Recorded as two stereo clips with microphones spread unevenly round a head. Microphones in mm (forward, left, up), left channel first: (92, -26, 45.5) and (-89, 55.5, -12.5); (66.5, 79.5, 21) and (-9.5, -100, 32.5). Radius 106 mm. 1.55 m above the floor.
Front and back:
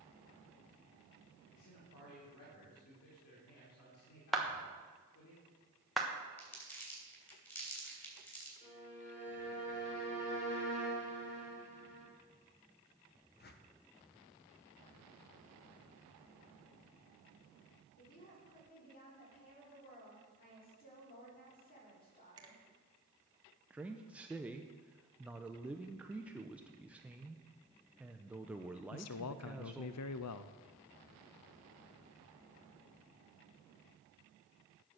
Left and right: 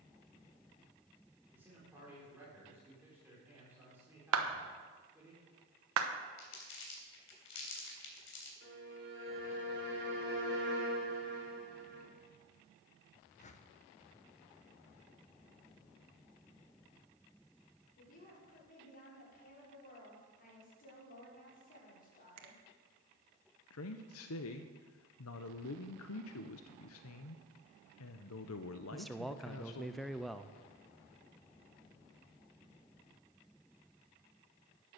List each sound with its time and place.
1.5 s a man speaking: 35° right, 4 m
4.3 s a clap: 110° right, 1.2 m
6.4 s crumpling: 50° left, 3.5 m
8.6 s a violin: 85° right, 6.5 m
13.4 s a whoosh: 10° left, 1.0 m
18.0 s a woman speaking: 20° left, 4.5 m
22.4 s a finger snap: 130° right, 1.3 m
23.7 s a man speaking: 65° left, 0.6 m
28.9 s a man speaking: 20° right, 0.5 m